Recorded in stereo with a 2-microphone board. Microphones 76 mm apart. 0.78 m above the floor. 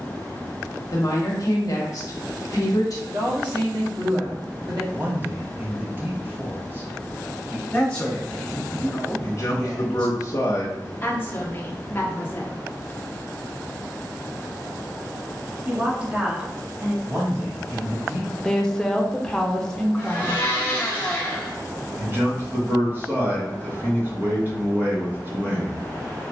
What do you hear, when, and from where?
0.9 s a woman speaking: 50° left (ahead or behind), 1.1 m
3.1 s a woman speaking: 70° right (ahead or behind), 1.3 m
4.9 s a man speaking: 25° right (ahead or behind), 0.6 m
7.7 s a man speaking: 15° left (ahead or behind), 1.2 m
9.2 s a man speaking: 40° left (ahead or behind), 0.8 m
11.0 s a woman speaking: 25° left (ahead or behind), 0.8 m
15.7 s a woman speaking: 20° right (ahead or behind), 1.3 m
17.1 s a man speaking: 40° right (ahead or behind), 1.7 m
18.4 s a woman speaking: 5° left (ahead or behind), 0.5 m
20.0 s a blender: 20° left (ahead or behind), 1.1 m
22.0 s a man speaking: 30° right (ahead or behind), 1.1 m